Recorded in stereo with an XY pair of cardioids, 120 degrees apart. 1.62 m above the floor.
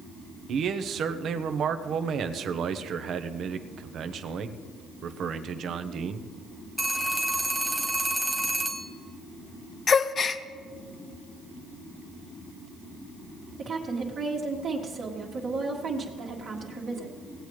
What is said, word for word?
He is certainly a remarkable man, Sir Leicester had admitted conventionally, referring to John Dean. The captain had praised and thanked Sylvia for the loyal friendship that had prompted her visit.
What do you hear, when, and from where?
0.5 s a man speaking: 55° right, 1.0 m
6.8 s a phone ringing: 5° right, 1.7 m
9.9 s a gasp: 35° left, 0.6 m
13.6 s a woman speaking: 45° right, 1.9 m